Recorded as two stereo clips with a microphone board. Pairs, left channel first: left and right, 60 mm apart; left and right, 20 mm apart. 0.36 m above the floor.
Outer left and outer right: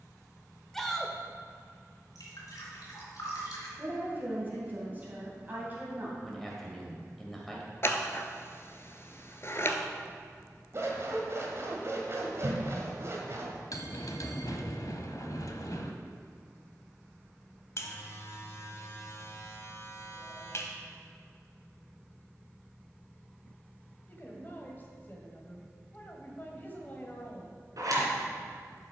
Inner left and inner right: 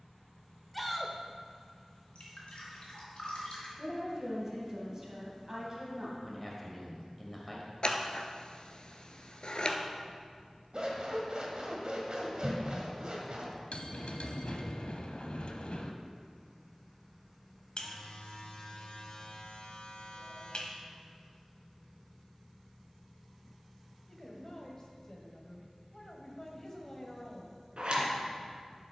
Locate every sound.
0.7 s a shout: 5° left (ahead or behind), 0.8 m
2.1 s dripping: 65° left (ahead or behind), 3 m
3.8 s a woman speaking: 30° right (ahead or behind), 3 m
6.2 s a man speaking: 5° left (ahead or behind), 1.9 m
7.8 s scissors: 45° left (ahead or behind), 0.8 m
10.7 s scissors: 45° right (ahead or behind), 1.7 m
13.7 s a bell: 75° left (ahead or behind), 0.8 m
17.8 s a buzzer: 55° left (ahead or behind), 1.1 m
24.1 s a woman speaking: 30° left (ahead or behind), 1.7 m
27.8 s a zipper: 70° right (ahead or behind), 2.5 m